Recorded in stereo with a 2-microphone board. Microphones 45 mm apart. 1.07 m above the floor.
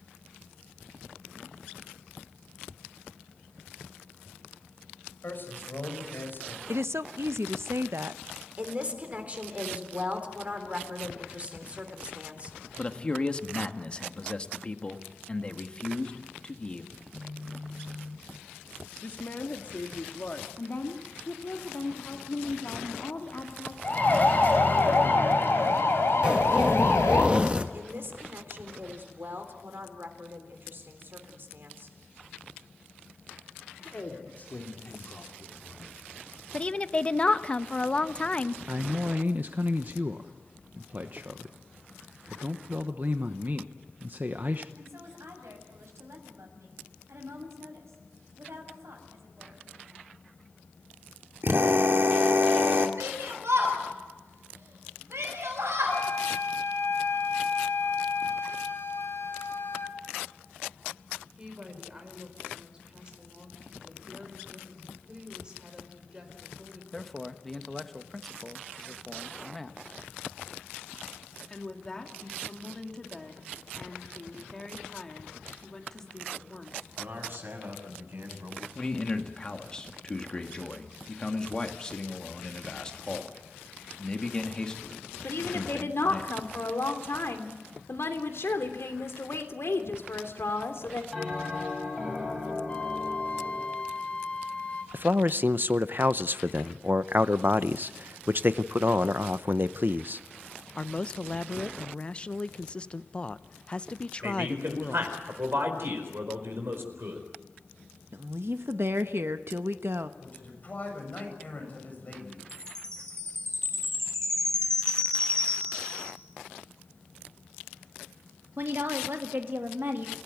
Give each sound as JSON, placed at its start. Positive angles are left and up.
{"t": 5.2, "sound": "a man speaking", "side_deg": 50, "distance_m": 5.0}
{"t": 6.7, "sound": "a woman speaking", "side_deg": -70, "distance_m": 0.7}
{"t": 8.6, "sound": "a woman speaking", "side_deg": -30, "distance_m": 4.0}
{"t": 12.8, "sound": "a man speaking", "side_deg": 25, "distance_m": 1.6}
{"t": 16.9, "sound": "a phone buzzing", "side_deg": -45, "distance_m": 7.5}
{"t": 19.0, "sound": "a woman speaking", "side_deg": 40, "distance_m": 1.6}
{"t": 20.6, "sound": "a woman speaking", "side_deg": 45, "distance_m": 2.0}
{"t": 23.8, "sound": "a siren", "side_deg": 35, "distance_m": 4.5}
{"t": 26.2, "sound": "a zipper", "side_deg": -25, "distance_m": 1.4}
{"t": 27.7, "sound": "a woman speaking", "side_deg": -55, "distance_m": 4.0}
{"t": 33.8, "sound": "a man speaking", "side_deg": 40, "distance_m": 2.5}
{"t": 36.5, "sound": "a woman speaking", "side_deg": 25, "distance_m": 0.7}
{"t": 38.7, "sound": "a man speaking", "side_deg": -45, "distance_m": 1.0}
{"t": 44.8, "sound": "a woman speaking", "side_deg": -85, "distance_m": 6.5}
{"t": 51.4, "sound": "a drill", "side_deg": -60, "distance_m": 2.0}
{"t": 53.0, "sound": "a shout", "side_deg": -80, "distance_m": 7.0}
{"t": 55.9, "sound": "a flute", "side_deg": 75, "distance_m": 3.5}
{"t": 61.4, "sound": "a woman speaking", "side_deg": -20, "distance_m": 5.0}
{"t": 66.9, "sound": "a man speaking", "side_deg": 5, "distance_m": 1.4}
{"t": 71.5, "sound": "a woman speaking", "side_deg": 10, "distance_m": 2.5}
{"t": 77.0, "sound": "a man speaking", "side_deg": -55, "distance_m": 6.5}
{"t": 78.8, "sound": "a man speaking", "side_deg": 20, "distance_m": 2.0}
{"t": 85.2, "sound": "a woman speaking", "side_deg": 70, "distance_m": 2.5}
{"t": 91.1, "sound": "a bell", "side_deg": -5, "distance_m": 7.5}
{"t": 92.7, "sound": "a flute", "side_deg": 25, "distance_m": 1.3}
{"t": 94.9, "sound": "a man speaking", "side_deg": -45, "distance_m": 0.6}
{"t": 100.8, "sound": "a man speaking", "side_deg": 25, "distance_m": 0.6}
{"t": 104.2, "sound": "a man speaking", "side_deg": -65, "distance_m": 4.5}
{"t": 108.1, "sound": "a woman speaking", "side_deg": -65, "distance_m": 0.8}
{"t": 110.2, "sound": "a man speaking", "side_deg": 35, "distance_m": 7.0}
{"t": 112.5, "sound": "a chime", "side_deg": -75, "distance_m": 5.5}
{"t": 118.6, "sound": "a woman speaking", "side_deg": -55, "distance_m": 1.8}